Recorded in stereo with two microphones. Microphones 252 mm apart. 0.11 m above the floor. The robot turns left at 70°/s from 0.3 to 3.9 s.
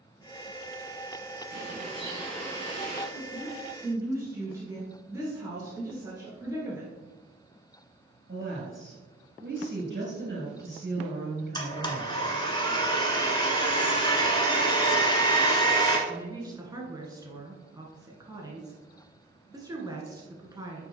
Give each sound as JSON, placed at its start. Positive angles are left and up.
{"t": 1.5, "sound": "a bird", "azimuth_deg": -125, "distance_m": 1.8}
{"t": 3.1, "sound": "a woman speaking", "azimuth_deg": 35, "distance_m": 2.0}
{"t": 8.3, "sound": "a woman speaking", "side_deg": -40, "distance_m": 1.9}
{"t": 11.6, "sound": "a blender", "side_deg": 20, "distance_m": 1.2}
{"t": 16.1, "sound": "a woman speaking", "side_deg": -15, "distance_m": 1.3}